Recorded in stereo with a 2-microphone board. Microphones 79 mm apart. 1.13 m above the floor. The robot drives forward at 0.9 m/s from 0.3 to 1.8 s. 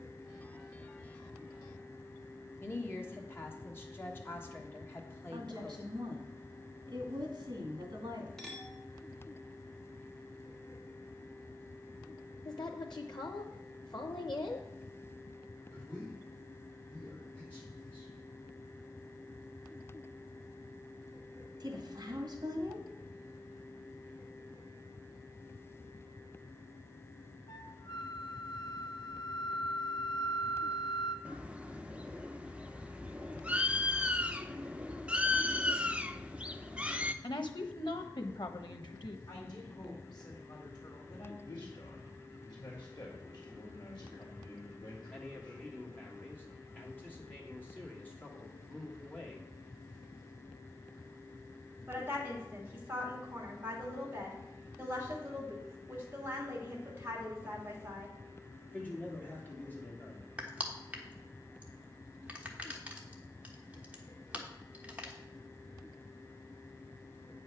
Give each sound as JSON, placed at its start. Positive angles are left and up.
{"t": 2.6, "sound": "a woman speaking", "side_deg": 30, "distance_m": 1.6}
{"t": 5.3, "sound": "a woman speaking", "side_deg": -65, "distance_m": 2.0}
{"t": 8.4, "sound": "a clink", "side_deg": 5, "distance_m": 1.6}
{"t": 12.4, "sound": "a woman speaking", "side_deg": 70, "distance_m": 0.6}
{"t": 15.7, "sound": "a man speaking", "side_deg": 20, "distance_m": 5.0}
{"t": 21.6, "sound": "a woman speaking", "side_deg": -55, "distance_m": 2.0}
{"t": 27.5, "sound": "a flute", "side_deg": 55, "distance_m": 1.0}
{"t": 31.2, "sound": "a bird", "side_deg": -15, "distance_m": 0.5}
{"t": 37.2, "sound": "a woman speaking", "side_deg": 70, "distance_m": 1.0}
{"t": 39.3, "sound": "a woman speaking", "side_deg": 55, "distance_m": 3.0}
{"t": 41.5, "sound": "a man speaking", "side_deg": 65, "distance_m": 2.0}
{"t": 45.1, "sound": "a man speaking", "side_deg": 20, "distance_m": 2.5}
{"t": 51.9, "sound": "a woman speaking", "side_deg": -25, "distance_m": 2.5}
{"t": 58.7, "sound": "a man speaking", "side_deg": 20, "distance_m": 3.0}
{"t": 60.4, "sound": "crushing", "side_deg": -20, "distance_m": 1.2}